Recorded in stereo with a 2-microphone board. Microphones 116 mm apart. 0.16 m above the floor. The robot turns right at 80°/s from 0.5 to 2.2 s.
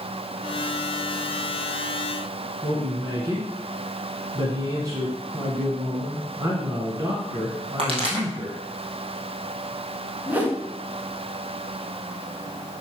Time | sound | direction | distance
2.6 | a man speaking | 30° right (ahead or behind) | 1.9 m
7.8 | a pop | 50° right (ahead or behind) | 3 m
10.3 | a whoosh | 15° right (ahead or behind) | 1.8 m